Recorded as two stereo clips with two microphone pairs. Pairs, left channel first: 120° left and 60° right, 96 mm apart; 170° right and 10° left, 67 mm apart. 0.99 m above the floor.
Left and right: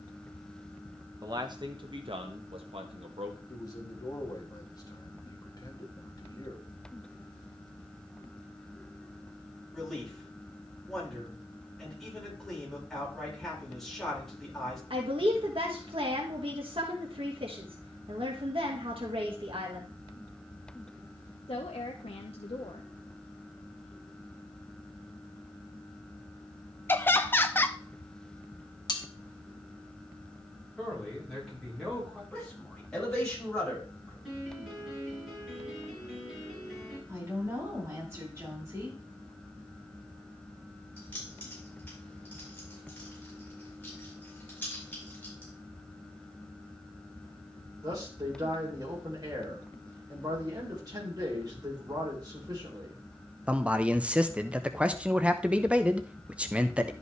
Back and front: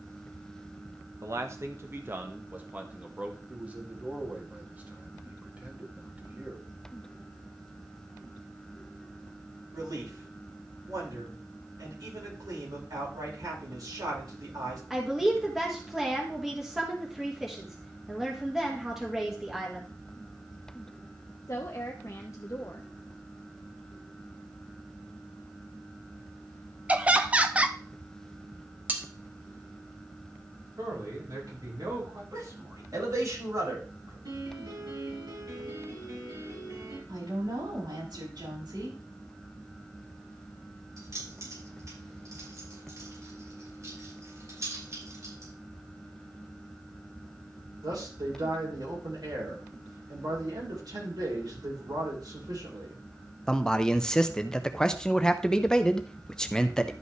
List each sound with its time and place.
1.2 s a man speaking: 20° right, 1.0 m; by 3.4 s 65° right, 1.7 m
3.5 s a man speaking: 75° left, 2 m
9.7 s a man speaking: 35° left, 4.5 m
14.9 s a woman speaking: 80° right, 1.6 m
21.5 s a woman speaking: 145° left, 0.9 m
26.9 s laughter: 65° left, 0.7 m
28.9 s cutlery clinking: 75° left, 1.2 m
30.8 s a man speaking: 30° left, 6.5 m
32.3 s a man speaking: 40° left, 5.5 m
34.2 s a piano: 25° left, 5 m
37.1 s a woman speaking: 10° left, 5.5 m
41.0 s keys jangling: 45° left, 5 m
47.8 s a man speaking: 10° right, 3 m
53.5 s a man speaking: 115° right, 0.7 m